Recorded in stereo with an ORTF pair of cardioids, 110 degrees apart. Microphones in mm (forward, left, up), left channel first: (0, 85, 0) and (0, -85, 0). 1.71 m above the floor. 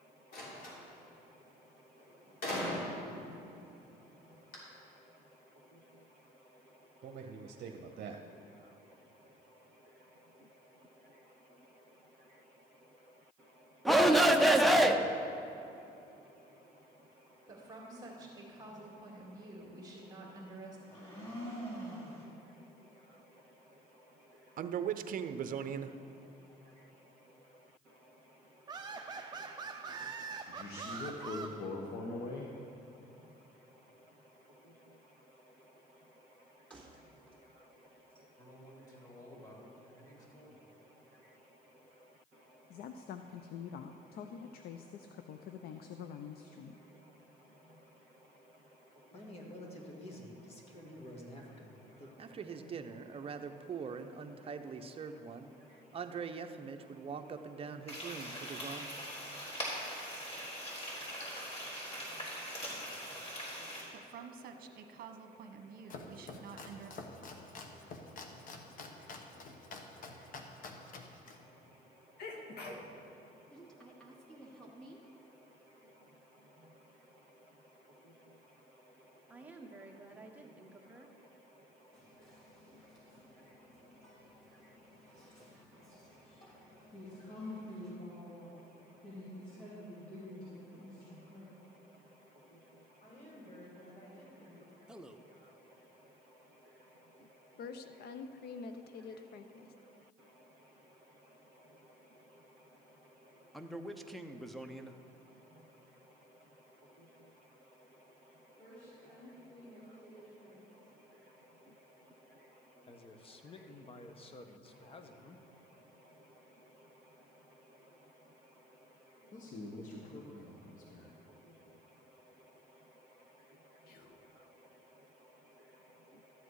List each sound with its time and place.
0.3 s a door slam: 65° left, 3.5 m
7.0 s a man speaking: 60° right, 0.9 m
13.8 s a shout: straight ahead, 0.9 m
17.5 s a woman speaking: 20° right, 2 m
20.9 s a blender: 35° left, 3.5 m
24.6 s a man speaking: 50° right, 0.7 m
28.7 s laughter: 25° right, 0.6 m
30.5 s a man speaking: 70° left, 1.3 m
36.7 s keys jangling: 10° left, 2.5 m
38.4 s a man speaking: 20° left, 3.5 m
42.7 s a woman speaking: 70° left, 0.6 m
49.1 s a man speaking: 35° left, 2 m
52.2 s a man speaking: 35° right, 0.8 m
57.9 s frying: 35° left, 3.5 m
63.9 s a woman speaking: 60° right, 1.0 m
65.9 s chopping: 55° left, 1.2 m
72.2 s a sneeze: 70° left, 2 m
73.5 s a woman speaking: 5° left, 1.4 m
79.3 s a woman speaking: 10° right, 1.2 m
81.9 s whispering: 40° left, 3 m
86.9 s a woman speaking: 45° left, 3 m
93.0 s a woman speaking: 45° left, 4.5 m
94.9 s a man speaking: 5° right, 0.8 m
97.6 s a woman speaking: 65° left, 0.8 m
103.5 s a man speaking: straight ahead, 0.7 m
108.6 s a woman speaking: 60° left, 4 m
112.9 s a man speaking: 35° left, 1.1 m
119.3 s a man speaking: 50° left, 1.4 m
123.9 s whispering: 70° left, 1.4 m